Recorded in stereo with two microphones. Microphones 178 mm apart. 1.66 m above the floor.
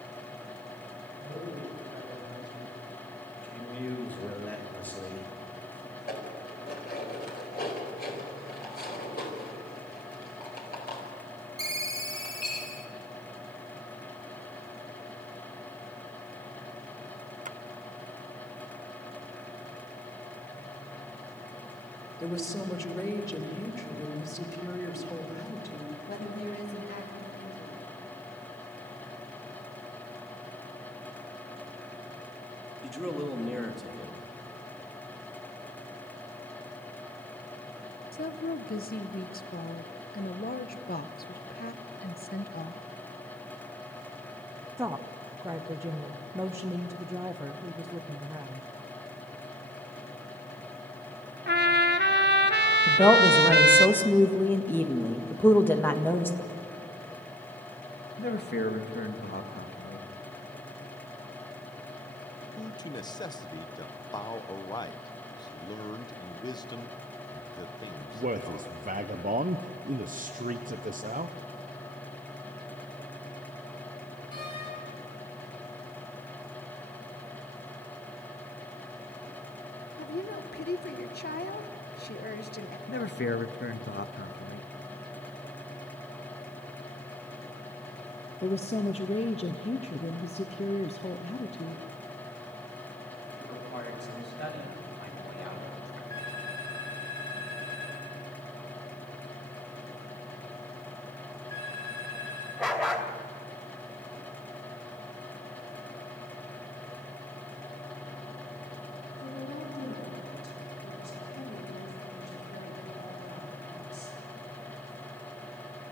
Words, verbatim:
He moves relentlessly. There was so much rage and hatred in the superior's whole attitude. Whether there is an act of hatred. You drew a little nearer to him. Several busy weeks followed, and a large box was packed and sent off. Stop, cried Virginia, motioning to the driver who was looking around. The belt was running so smoothly and evenly, the poodle did not notice it. Never fear return to our country. Due to necessity to follow aright is learned in wisdom and the things. Worthless vagabond in the streets of the South. Have you no pity for your child? She urged him. Never fear, return to our country. There was so much rage and hatred in his superior's whole attitude. It required some study to find a way out of it.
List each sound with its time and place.
1.2 s a man speaking: 25° right (ahead or behind), 8.5 m
3.4 s a man speaking: 10° left (ahead or behind), 2.5 m
6.0 s dishes clattering: 60° left (ahead or behind), 4.5 m
11.6 s a ringtone: 20° right (ahead or behind), 2.0 m
17.4 s a splash: 45° right (ahead or behind), 0.7 m
22.2 s a woman speaking: 15° left (ahead or behind), 3 m
26.1 s a woman speaking: 65° left (ahead or behind), 3.5 m
32.8 s a man speaking: centre (ahead or behind), 3 m
38.1 s a woman speaking: 55° left (ahead or behind), 1.1 m
44.8 s a woman speaking: 15° right (ahead or behind), 0.9 m
51.5 s a trumpet: 75° right (ahead or behind), 1.4 m
52.9 s a woman speaking: 10° left (ahead or behind), 1.7 m
58.2 s a man speaking: 70° left (ahead or behind), 1.8 m
62.6 s a man speaking: 25° left (ahead or behind), 0.7 m
68.1 s a man speaking: 50° right (ahead or behind), 0.7 m
74.3 s a door slam: 25° left (ahead or behind), 7 m
80.0 s a woman speaking: 65° left (ahead or behind), 1.1 m
82.9 s a man speaking: 75° left (ahead or behind), 0.8 m
88.4 s a woman speaking: 35° left (ahead or behind), 0.8 m
93.4 s a man speaking: 80° left, 9.5 m
96.1 s a phone ringing: 20° left (ahead or behind), 8.5 m
102.6 s a dog barking: centre (ahead or behind), 2.5 m
109.2 s a woman speaking: 65° left (ahead or behind), 4 m